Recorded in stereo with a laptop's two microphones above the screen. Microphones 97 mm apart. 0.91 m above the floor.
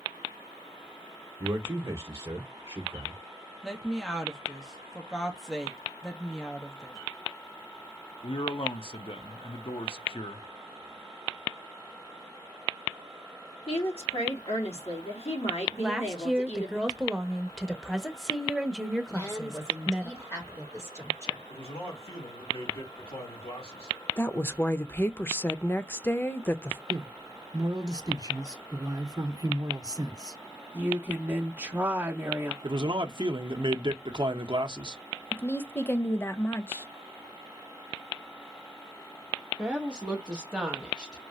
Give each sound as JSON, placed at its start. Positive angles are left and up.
{"t": 1.4, "sound": "a man speaking", "side_deg": -40, "distance_m": 0.8}
{"t": 3.6, "sound": "a woman speaking", "side_deg": 0, "distance_m": 0.6}
{"t": 8.2, "sound": "a man speaking", "side_deg": 60, "distance_m": 0.6}
{"t": 13.7, "sound": "a woman speaking", "side_deg": 75, "distance_m": 1.7}
{"t": 15.8, "sound": "a woman speaking", "side_deg": -5, "distance_m": 0.8}
{"t": 19.1, "sound": "a woman speaking", "side_deg": 25, "distance_m": 1.3}
{"t": 21.5, "sound": "a man speaking", "side_deg": 70, "distance_m": 1.9}
{"t": 24.2, "sound": "a woman speaking", "side_deg": 20, "distance_m": 0.5}
{"t": 26.9, "sound": "a man speaking", "side_deg": -40, "distance_m": 0.7}
{"t": 30.7, "sound": "a woman speaking", "side_deg": -15, "distance_m": 0.8}
{"t": 32.6, "sound": "a man speaking", "side_deg": -55, "distance_m": 0.6}
{"t": 35.3, "sound": "a woman speaking", "side_deg": 20, "distance_m": 0.6}
{"t": 39.6, "sound": "a woman speaking", "side_deg": -10, "distance_m": 0.8}